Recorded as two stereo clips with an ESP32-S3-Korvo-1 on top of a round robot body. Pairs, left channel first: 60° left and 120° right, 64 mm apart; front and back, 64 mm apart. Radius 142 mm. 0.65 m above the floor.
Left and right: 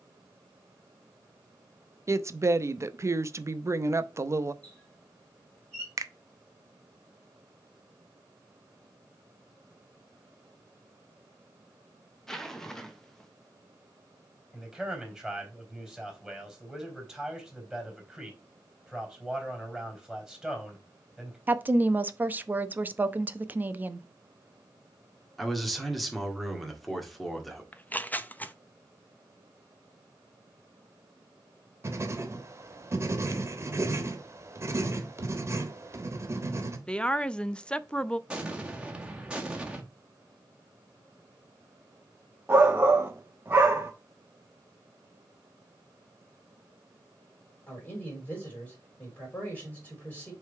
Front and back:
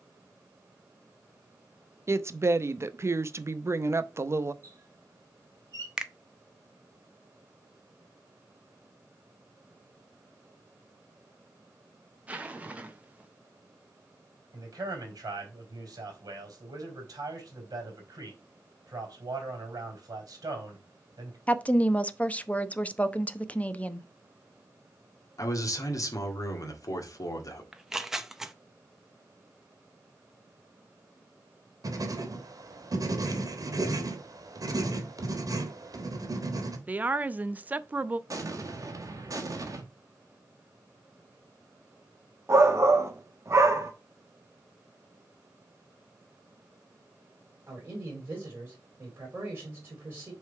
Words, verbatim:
It's Betty that appears to be bringing up the little... In the Karaman tribe of New South Wales, the wizard retires to the bed of a creek, drops water on a round flat stone, then... Captain Nemo's first words were spoken to the Canadian. I was assigned a small room on the fourth floor of the hotel. They are as inseparable. Our Indian visitors made preparations to proceed.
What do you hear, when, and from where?
2.1 s a woman speaking: 145° right, 0.8 m
4.6 s a squeak: 140° left, 3 m
6.0 s a finger snap: 105° right, 0.8 m
12.3 s a zipper: 135° left, 1.3 m
14.5 s a man speaking: 155° left, 3 m
21.5 s a woman speaking: 65° right, 0.8 m
25.4 s a man speaking: 30° right, 1.7 m
27.7 s tearing paper: 100° left, 0.8 m
31.8 s writing: 165° right, 1.6 m
36.9 s a woman speaking: 130° left, 0.6 m
38.3 s an explosion: 165° left, 1.7 m
42.5 s a shout: 165° right, 1.0 m
47.7 s a man speaking: 125° left, 3 m